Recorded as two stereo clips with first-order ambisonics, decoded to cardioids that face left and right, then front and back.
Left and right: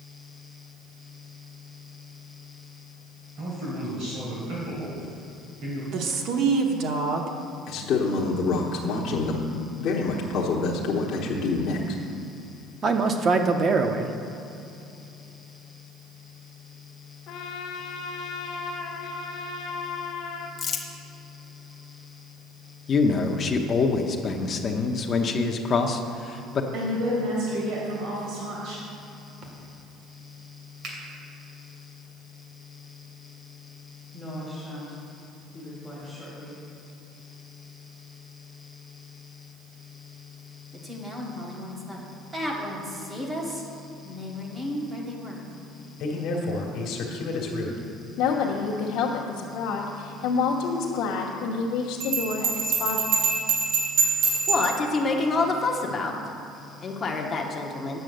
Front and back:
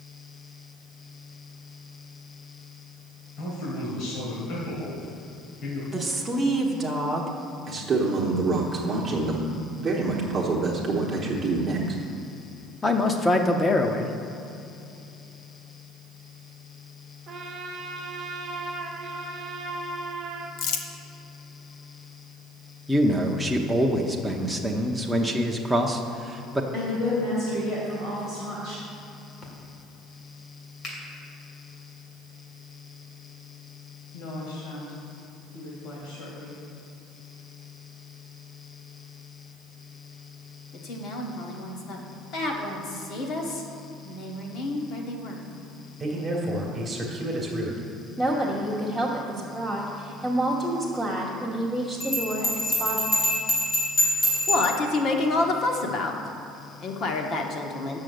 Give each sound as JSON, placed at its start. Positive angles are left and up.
{"t": 3.4, "sound": "a man speaking", "azimuth_deg": -45, "distance_m": 2.0}
{"t": 5.9, "sound": "a woman speaking", "azimuth_deg": -95, "distance_m": 1.0}
{"t": 7.7, "sound": "a man speaking", "azimuth_deg": 120, "distance_m": 1.0}
{"t": 12.8, "sound": "a man speaking", "azimuth_deg": -60, "distance_m": 0.6}
{"t": 17.3, "sound": "a trumpet", "azimuth_deg": 125, "distance_m": 1.0}
{"t": 20.6, "sound": "crumpling", "azimuth_deg": 25, "distance_m": 1.0}
{"t": 22.9, "sound": "a man speaking", "azimuth_deg": 95, "distance_m": 0.7}
{"t": 26.7, "sound": "a woman speaking", "azimuth_deg": -60, "distance_m": 3.0}
{"t": 29.4, "sound": "a splash", "azimuth_deg": -55, "distance_m": 1.8}
{"t": 30.8, "sound": "a finger snap", "azimuth_deg": -50, "distance_m": 2.5}
{"t": 34.1, "sound": "a woman speaking", "azimuth_deg": -5, "distance_m": 2.5}
{"t": 40.7, "sound": "a woman speaking", "azimuth_deg": -20, "distance_m": 1.4}
{"t": 46.0, "sound": "a man speaking", "azimuth_deg": 110, "distance_m": 1.8}
{"t": 48.2, "sound": "a woman speaking", "azimuth_deg": 85, "distance_m": 1.1}
{"t": 52.0, "sound": "a bell", "azimuth_deg": -60, "distance_m": 3.5}
{"t": 54.5, "sound": "a woman speaking", "azimuth_deg": 35, "distance_m": 1.0}